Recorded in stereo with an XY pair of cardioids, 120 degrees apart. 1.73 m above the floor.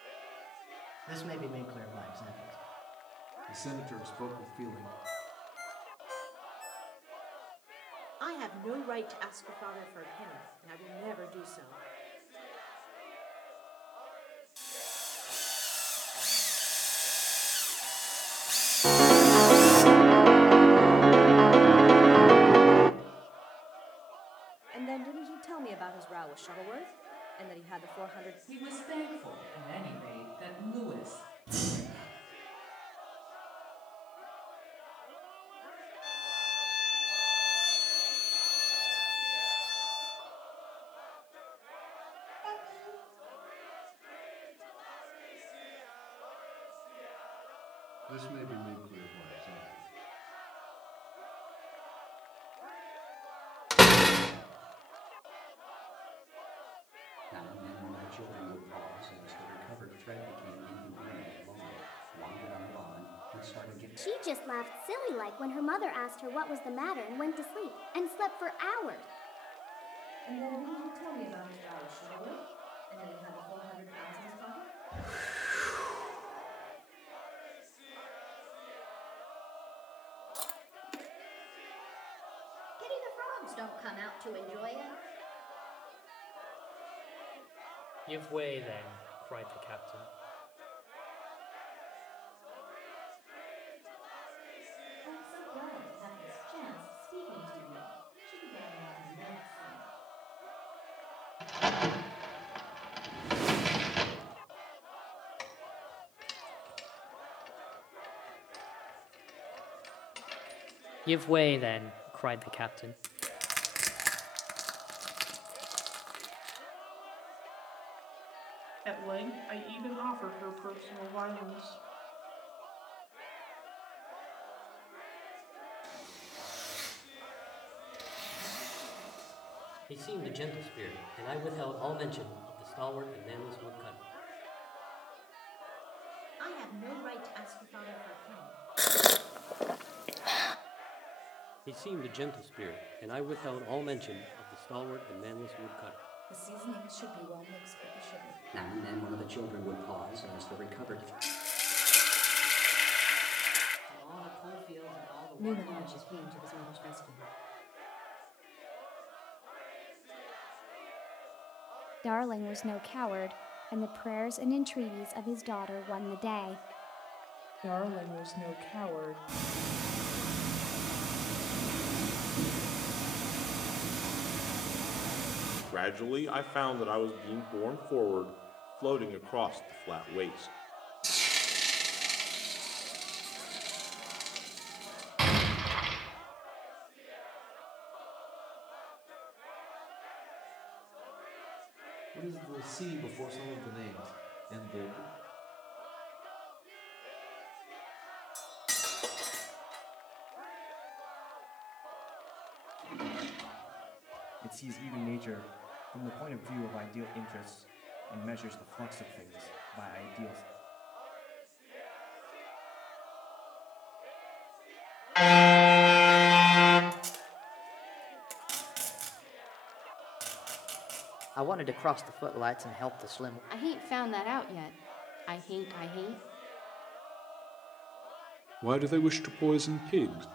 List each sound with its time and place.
1.1 s a man speaking: 10° right, 4.5 m
3.5 s a man speaking: 25° right, 4 m
5.0 s a ringtone: 25° left, 3 m
8.2 s a woman speaking: 60° right, 2.0 m
14.6 s a drill: straight ahead, 2.5 m
18.8 s a piano: 20° right, 0.7 m
24.7 s a woman speaking: 5° left, 1.2 m
28.5 s a woman speaking: 50° right, 10 m
31.5 s breathing: 70° right, 7 m
36.0 s a violin: 65° left, 2.5 m
42.4 s a child speaking: 40° right, 5.5 m
48.1 s a man speaking: 65° right, 4.5 m
53.7 s a door slam: straight ahead, 2 m
57.3 s a man speaking: 70° right, 3.5 m
64.0 s a woman speaking: 40° left, 1.2 m
70.2 s a woman speaking: 60° right, 8.5 m
74.9 s a whoosh: 5° right, 2.5 m
80.3 s chewing: 5° right, 1.2 m
82.8 s a woman speaking: 45° right, 7 m
88.1 s a man speaking: 25° left, 1.8 m
95.0 s a woman speaking: 65° right, 10 m
101.4 s a crack: 20° right, 4 m
103.1 s a whoosh: 30° right, 0.5 m
105.4 s keys jangling: 35° left, 3.5 m
111.1 s a man speaking: 60° left, 0.6 m
113.0 s crushing: 15° right, 1.5 m
118.8 s a woman speaking: 50° right, 4 m
125.8 s a zipper: 5° right, 9.5 m
129.9 s a man speaking: 20° left, 4.5 m
136.4 s a woman speaking: 50° right, 6.5 m
138.8 s a gasp: 10° left, 0.6 m
141.7 s a man speaking: 20° right, 0.9 m
146.3 s a woman speaking: 45° right, 3 m
148.5 s a man speaking: 30° right, 5.5 m
151.2 s frying: 35° left, 1.5 m
153.9 s a man speaking: 20° right, 5.5 m
155.4 s a woman speaking: 40° left, 2.0 m
162.0 s a woman speaking: 30° left, 0.5 m
167.6 s a woman speaking: 35° left, 1.8 m
169.3 s ticking: 55° right, 3.5 m
175.7 s a man speaking: 50° left, 1.1 m
181.0 s frying: 30° right, 7 m
185.2 s an explosion: 35° right, 4.5 m
192.1 s a man speaking: 20° right, 4.5 m
198.3 s cutlery clinking: 5° left, 3 m
202.8 s a drawer: 60° right, 2.5 m
204.4 s a man speaking: 20° left, 2.5 m
215.2 s a car horn: 35° left, 3 m
216.9 s tape being pulled: 50° right, 3 m
221.4 s a man speaking: 40° left, 0.9 m
223.5 s a woman speaking: 65° left, 1.0 m
228.6 s a man speaking: 15° right, 0.9 m